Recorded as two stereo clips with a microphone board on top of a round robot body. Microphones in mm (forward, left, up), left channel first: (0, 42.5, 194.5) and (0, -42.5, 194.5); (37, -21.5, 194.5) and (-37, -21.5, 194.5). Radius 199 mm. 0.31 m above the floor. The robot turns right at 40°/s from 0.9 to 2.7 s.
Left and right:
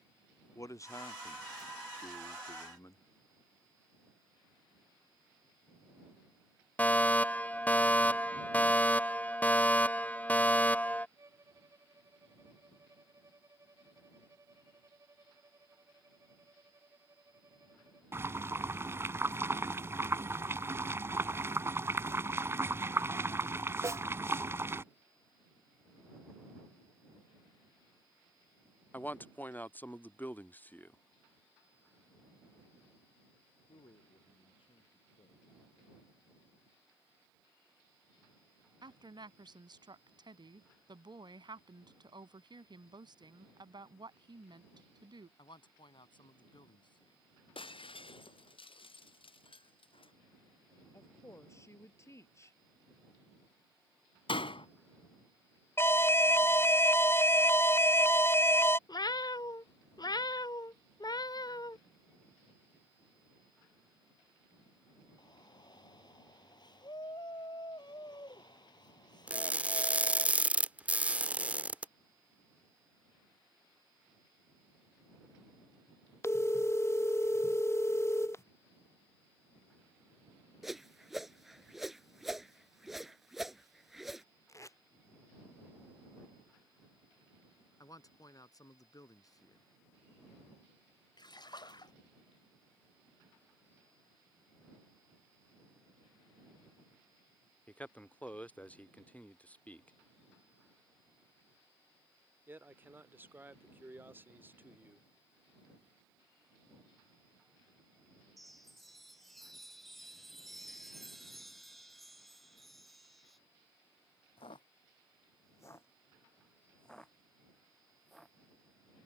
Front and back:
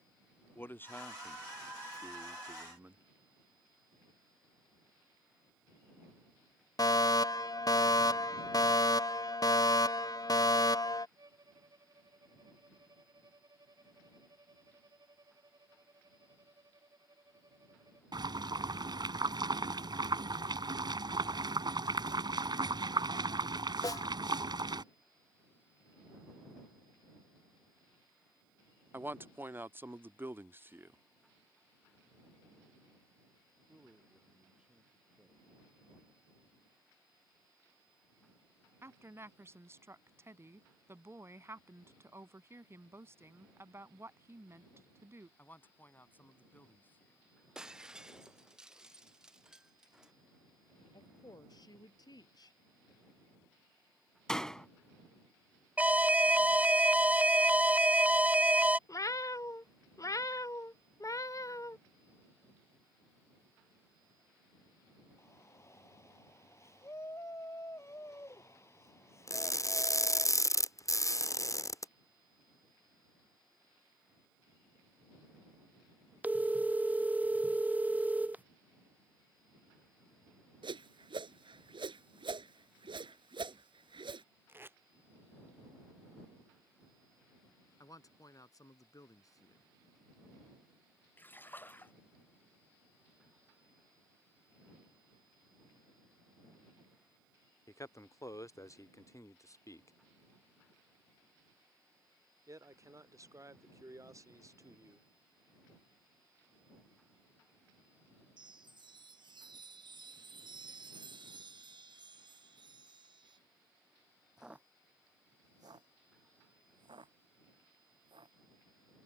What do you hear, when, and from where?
0.6 s a man speaking: 55° left; by 3.0 s 125° left
6.8 s a fire alarm: 20° left
11.2 s a violin: 145° right
18.1 s boiling: 155° right
23.8 s a snare drum: 35° right
28.9 s a man speaking: 145° left
33.7 s a man speaking: 100° left
38.8 s a woman speaking: 125° right
45.4 s a man speaking: 65° left
47.5 s breaking glass: 100° left
50.9 s a woman speaking: 30° left
54.3 s a door slam: 85° left
55.8 s an alarm: 125° left
58.9 s a cat meowing: 50° left
65.2 s a shout: 55° left
69.3 s crushing: 20° right
76.2 s a phone ringing: 125° left
80.6 s a whoosh: straight behind
84.5 s tape being pulled: 130° left
87.8 s a man speaking: 45° left
91.2 s a splash: 65° left
97.7 s a man speaking: 20° left
102.5 s a man speaking: 150° right
108.4 s a chime: straight behind
114.4 s footsteps: 100° left; by 119.0 s 175° right